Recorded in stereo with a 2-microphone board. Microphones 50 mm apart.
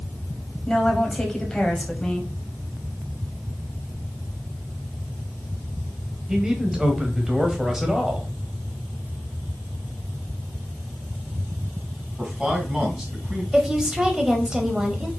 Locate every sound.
0.7 s a woman speaking: 10° left (ahead or behind), 1.1 m
6.3 s a man speaking: 10° right (ahead or behind), 1.2 m
12.2 s a man speaking: 15° right (ahead or behind), 2 m
13.5 s a woman speaking: 15° right (ahead or behind), 1.0 m